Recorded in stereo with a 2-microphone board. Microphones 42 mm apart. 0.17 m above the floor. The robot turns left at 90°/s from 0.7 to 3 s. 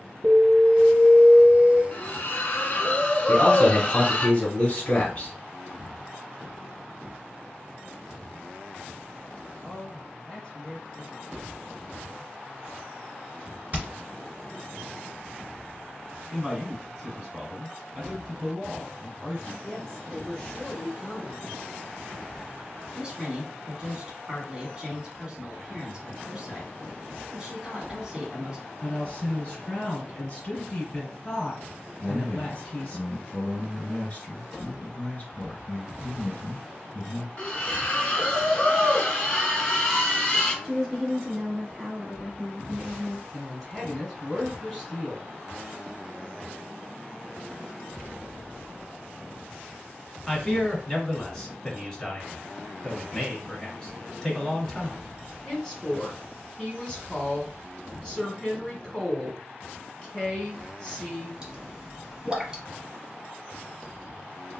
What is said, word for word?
They also had quantities of loose straps. In my youth, said his father, I lived with the law and arson. Yes, they were surely common. Miss Rennie produced hardly of Jane's personal appearance at first sight, but she thought Elsie a most... But Alcinous frowned and stood deep in thought, and at last he said, following the master through the grass park near Queenhaven, with no... She was beginning to know her power over him and over an antagonist worth her steel. I fear, nevertheless, that he is dying, though it may, perhaps, take a long time. Henceforth, he was called Sir Henry Cole, K C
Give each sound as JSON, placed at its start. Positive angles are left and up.
{"t": 0.2, "sound": "an alarm", "azimuth_deg": -80, "distance_m": 1.6}
{"t": 1.9, "sound": "a splash", "azimuth_deg": 135, "distance_m": 0.6}
{"t": 3.3, "sound": "a man speaking", "side_deg": 30, "distance_m": 1.2}
{"t": 9.6, "sound": "a man speaking", "side_deg": 20, "distance_m": 1.3}
{"t": 13.7, "sound": "hammering", "side_deg": -35, "distance_m": 1.7}
{"t": 16.3, "sound": "a man speaking", "side_deg": -15, "distance_m": 1.8}
{"t": 19.6, "sound": "a woman speaking", "side_deg": 20, "distance_m": 1.0}
{"t": 22.9, "sound": "a woman speaking", "side_deg": -15, "distance_m": 1.4}
{"t": 28.8, "sound": "a woman speaking", "side_deg": 25, "distance_m": 1.8}
{"t": 32.0, "sound": "a man speaking", "side_deg": 30, "distance_m": 1.9}
{"t": 37.4, "sound": "a splash", "side_deg": 20, "distance_m": 1.6}
{"t": 40.6, "sound": "a woman speaking", "side_deg": -15, "distance_m": 1.3}
{"t": 43.3, "sound": "a man speaking", "side_deg": -10, "distance_m": 1.8}
{"t": 50.3, "sound": "a man speaking", "side_deg": 10, "distance_m": 1.4}
{"t": 55.4, "sound": "a woman speaking", "side_deg": 15, "distance_m": 1.2}
{"t": 61.4, "sound": "a pop", "side_deg": -20, "distance_m": 0.9}